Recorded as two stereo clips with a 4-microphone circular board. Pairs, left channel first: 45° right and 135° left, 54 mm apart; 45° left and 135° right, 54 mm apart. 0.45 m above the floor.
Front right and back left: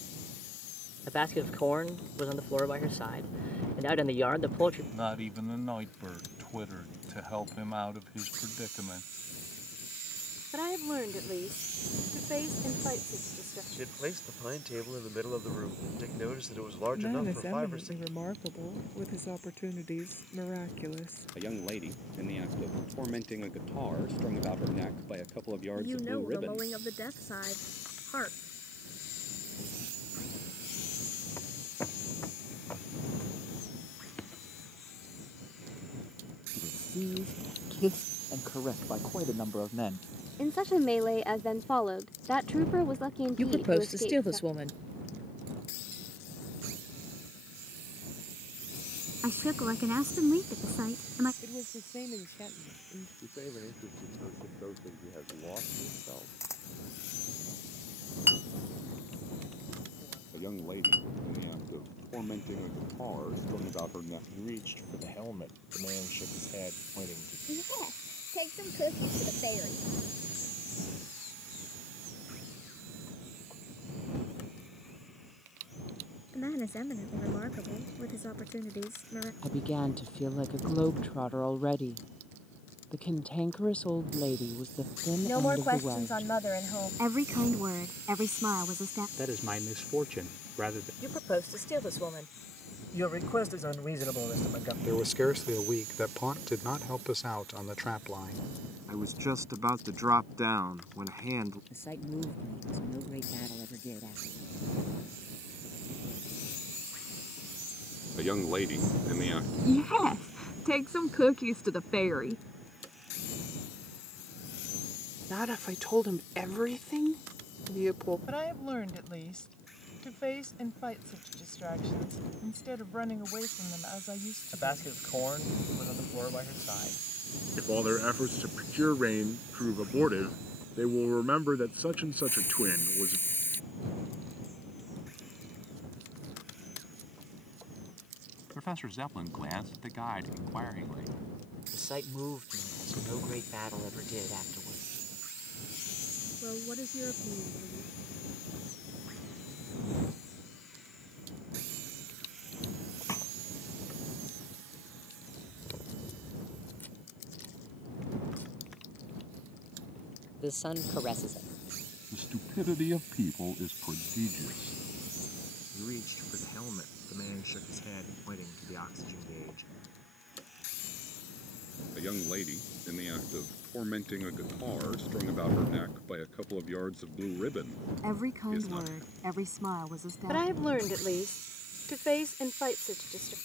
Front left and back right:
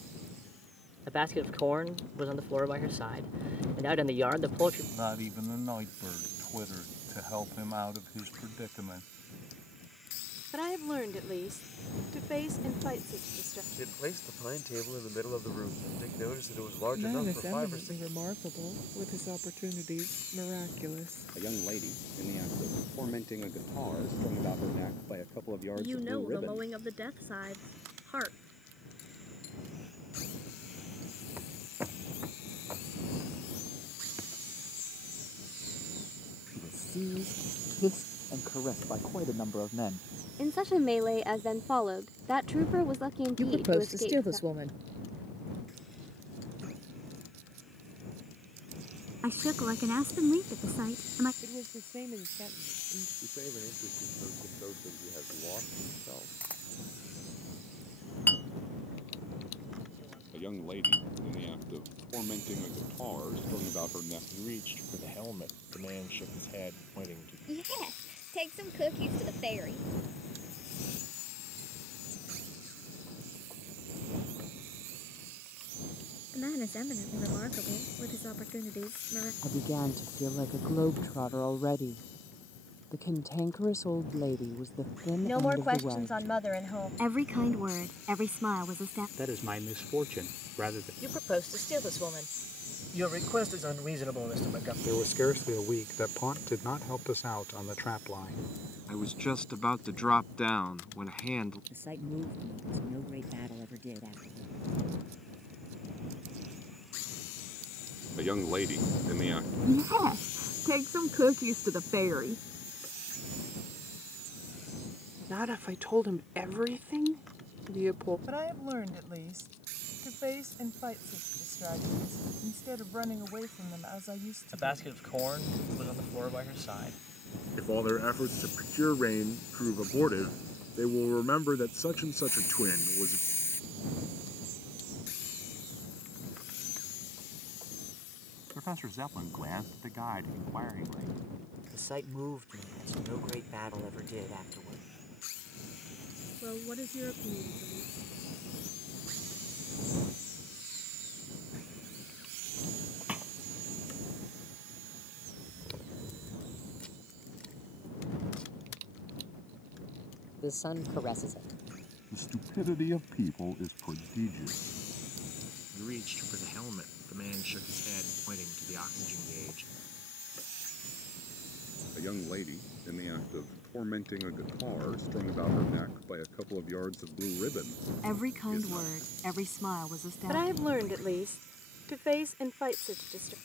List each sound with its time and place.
1.1 s a man speaking: 90° right
4.9 s a man speaking: 150° right
10.5 s a woman speaking: 140° left
13.7 s a man speaking: 65° left
16.9 s a woman speaking: 95° right
21.4 s a man speaking: 35° left
25.8 s a woman speaking: 80° right
31.4 s footsteps: 75° right; by 34.4 s 110° right
36.5 s a man speaking: 25° left
40.4 s a woman speaking: 70° right
43.4 s a woman speaking: 130° right
49.2 s a woman speaking: straight behind
51.4 s a woman speaking: 90° right
53.2 s a man speaking: 5° right
56.4 s a camera shutter: 15° right
58.3 s a clink: 95° left
60.3 s a man speaking: 25° right
64.3 s a man speaking: 5° right
67.5 s a woman speaking: 55° right
76.3 s a woman speaking: 10° right
79.4 s a woman speaking: 25° left
85.2 s a woman speaking: 25° right
87.0 s a woman speaking: 165° left
89.2 s a man speaking: 165° right
91.0 s a woman speaking: 30° right
92.9 s a man speaking: 55° right
94.8 s a man speaking: 45° left
98.9 s a man speaking: 115° left
101.7 s a man speaking: 85° right
108.2 s a man speaking: 115° right
109.7 s a woman speaking: 120° right
115.3 s a woman speaking: 125° right
118.3 s a woman speaking: 115° right
124.5 s a man speaking: 50° right
127.6 s a man speaking: 75° left
132.2 s a hiss: 5° left
138.6 s a man speaking: 125° right
141.7 s a man speaking: 155° right
146.4 s a woman speaking: 20° right
153.1 s a thud: 70° right
155.5 s chewing: 15° right
160.4 s a man speaking: 40° left
162.1 s a man speaking: 70° left
165.7 s a man speaking: 50° right
171.9 s a man speaking: 35° left
178.0 s a woman speaking: 135° left
180.3 s a woman speaking: 100° right